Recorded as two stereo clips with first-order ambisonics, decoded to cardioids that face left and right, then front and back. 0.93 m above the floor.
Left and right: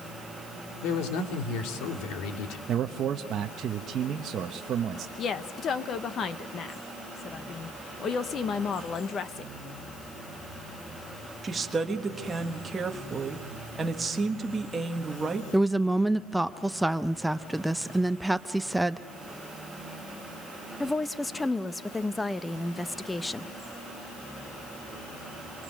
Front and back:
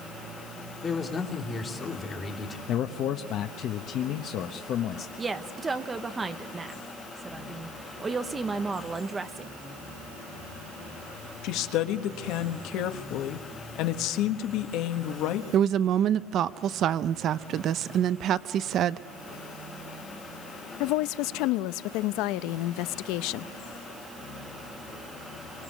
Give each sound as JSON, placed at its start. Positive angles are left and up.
{"t": 0.8, "sound": "a man speaking", "azimuth_deg": 70, "distance_m": 2.5}
{"t": 2.7, "sound": "a man speaking", "azimuth_deg": -35, "distance_m": 0.9}
{"t": 5.2, "sound": "a woman speaking", "azimuth_deg": 115, "distance_m": 1.0}
{"t": 11.4, "sound": "a woman speaking", "azimuth_deg": -15, "distance_m": 1.4}
{"t": 15.5, "sound": "a woman speaking", "azimuth_deg": -175, "distance_m": 0.5}
{"t": 20.8, "sound": "a woman speaking", "azimuth_deg": 10, "distance_m": 0.5}